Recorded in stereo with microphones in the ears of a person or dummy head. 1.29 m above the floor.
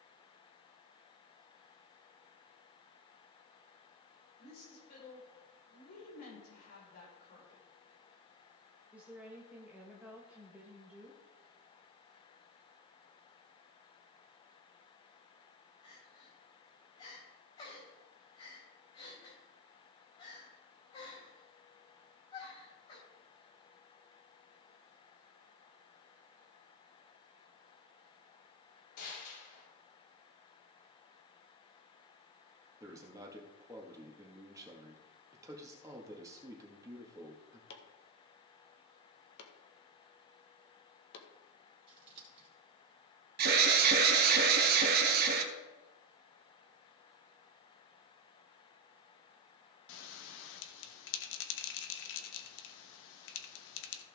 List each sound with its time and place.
4.4 s a woman speaking: 45° left (ahead or behind), 5 m
8.9 s a woman speaking: 10° right (ahead or behind), 1.3 m
15.8 s crying: 25° left (ahead or behind), 4 m
29.0 s a gunshot: 85° left, 4 m
32.8 s a man speaking: 15° right (ahead or behind), 1.7 m
37.7 s chopping: 70° left (ahead or behind), 1.4 m
41.9 s scissors: 25° right (ahead or behind), 2.5 m
43.4 s an alarm: 50° right (ahead or behind), 1.5 m
49.9 s a bell: 75° left (ahead or behind), 1.1 m